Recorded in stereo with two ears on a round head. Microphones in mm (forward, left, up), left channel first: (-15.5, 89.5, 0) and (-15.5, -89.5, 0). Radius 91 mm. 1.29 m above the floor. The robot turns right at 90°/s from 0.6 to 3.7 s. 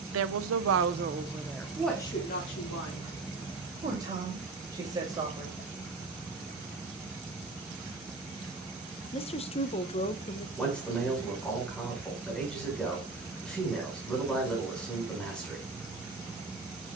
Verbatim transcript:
There was the Bowser over there. What should not you mind? Poor Tom, she said softly. Mister Struble drove from the... Once the males were all powerful, but ages ago, the females, little by little, assumed the mastery.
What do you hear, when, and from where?
0.1 s a woman speaking: 85° right, 0.7 m; by 1.7 s 10° left, 0.7 m
1.8 s a woman speaking: 5° right, 1.9 m; by 3.1 s 115° left, 1.9 m
3.8 s a man speaking: 20° right (ahead or behind), 5.5 m
9.1 s a woman speaking: 30° left (ahead or behind), 0.7 m
10.6 s a man speaking: 5° left (ahead or behind), 5 m